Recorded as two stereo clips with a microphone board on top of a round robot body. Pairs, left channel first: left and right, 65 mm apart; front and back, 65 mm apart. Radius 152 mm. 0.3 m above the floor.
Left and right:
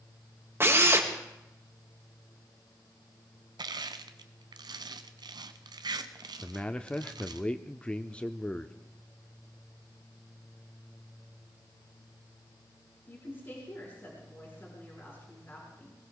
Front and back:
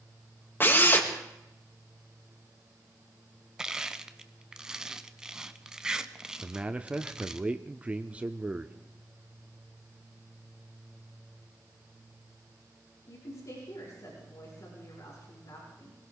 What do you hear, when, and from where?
0.6 s a drill: 50° right, 2.5 m
3.6 s crushing: 100° right, 0.5 m
6.4 s a man speaking: 140° left, 0.9 m
13.1 s a woman speaking: 35° left, 5.5 m